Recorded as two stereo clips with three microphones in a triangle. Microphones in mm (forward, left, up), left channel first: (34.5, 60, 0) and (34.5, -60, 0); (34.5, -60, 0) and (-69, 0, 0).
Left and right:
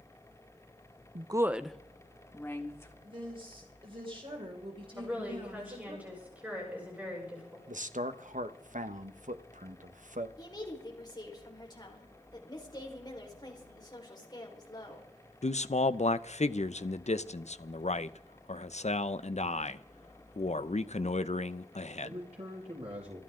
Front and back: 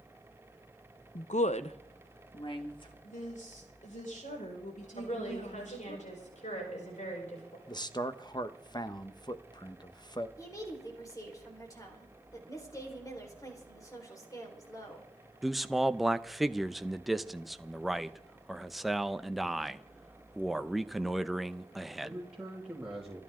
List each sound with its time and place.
1.1 s a woman speaking: 55° right, 0.6 m; by 2.9 s 20° left, 2.5 m
3.0 s a woman speaking: 45° right, 5.5 m
5.0 s a woman speaking: 10° right, 7.5 m
7.7 s a man speaking: 85° right, 1.1 m
10.4 s a woman speaking: 30° left, 4.5 m
15.4 s a man speaking: 60° left, 0.7 m
22.0 s a man speaking: 125° right, 2.5 m